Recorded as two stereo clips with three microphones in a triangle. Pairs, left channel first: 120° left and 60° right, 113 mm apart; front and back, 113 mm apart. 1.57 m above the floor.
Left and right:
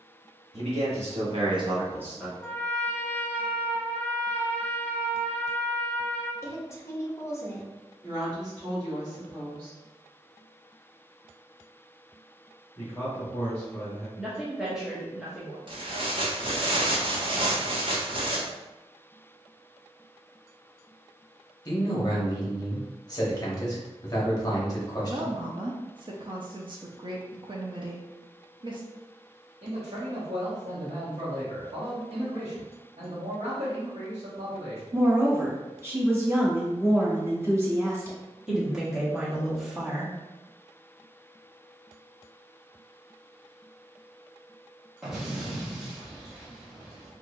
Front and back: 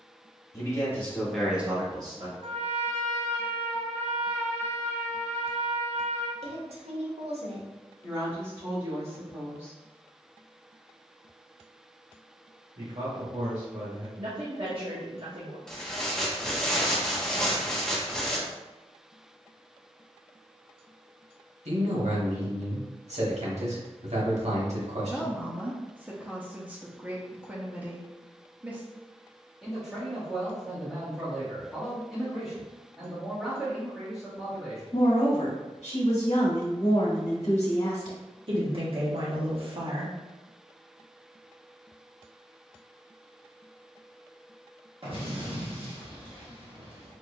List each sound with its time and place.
0.5 s a man speaking: 60° right, 1.8 m; by 2.3 s 145° right, 1.2 m
2.4 s a trumpet: 165° right, 0.7 m
6.4 s a woman speaking: 175° right, 1.0 m
8.0 s a woman speaking: 135° right, 1.8 m
12.8 s a man speaking: 165° right, 1.5 m
14.2 s a woman speaking: 145° right, 0.7 m
15.7 s tearing paper: 85° right, 0.9 m
21.6 s a man speaking: 175° left, 1.2 m
25.1 s a woman speaking: 105° right, 0.5 m
29.6 s a man speaking: 90° right, 1.2 m
34.9 s a woman speaking: 5° left, 1.0 m
38.5 s a woman speaking: 145° right, 1.2 m
45.0 s an explosion: 145° right, 1.3 m